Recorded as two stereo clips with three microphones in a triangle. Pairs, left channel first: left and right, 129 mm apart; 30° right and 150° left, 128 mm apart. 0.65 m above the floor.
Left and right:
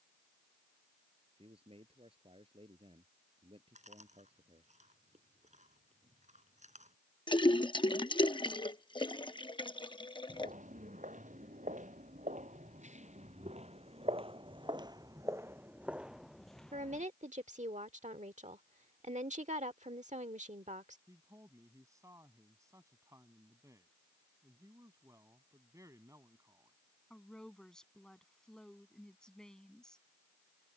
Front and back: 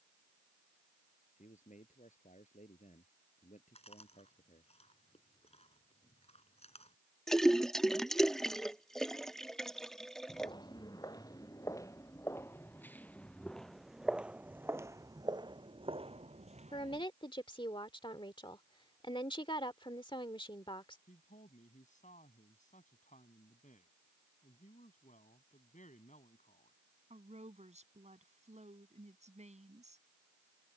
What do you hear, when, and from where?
1.4 s a man speaking: 45° right; by 4.7 s 50° right
3.8 s chewing: 65° right
7.3 s a splash: 55° left
10.3 s footsteps: 85° right; by 17.1 s 170° left
16.7 s a woman speaking: 80° right
21.1 s a man speaking: 25° right
27.1 s a woman speaking: 175° left